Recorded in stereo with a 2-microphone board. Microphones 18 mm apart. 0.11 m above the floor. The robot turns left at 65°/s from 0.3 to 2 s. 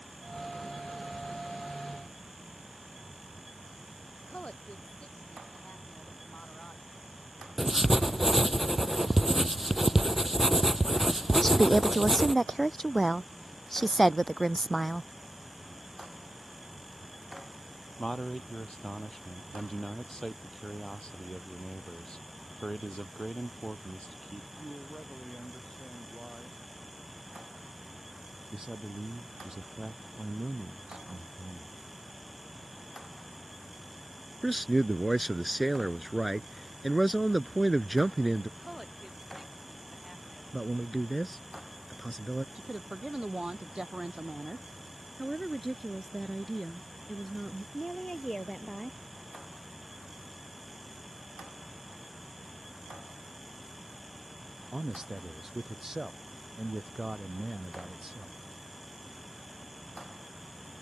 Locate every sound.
4.3 s a woman speaking: 60° left (ahead or behind)
7.6 s writing: 30° right (ahead or behind)
11.3 s a woman speaking: 10° left (ahead or behind)
18.0 s a man speaking: 45° left (ahead or behind)
24.6 s a man speaking: 80° left
28.5 s a man speaking: 40° right (ahead or behind)
34.4 s a man speaking: 5° right (ahead or behind)
38.6 s a woman speaking: 35° right (ahead or behind)
40.5 s a man speaking: 15° left (ahead or behind)
42.5 s a woman speaking: 45° right (ahead or behind)
45.2 s a woman speaking: 25° left (ahead or behind)
47.7 s a woman speaking: 45° left (ahead or behind)
54.7 s a man speaking: 25° right (ahead or behind)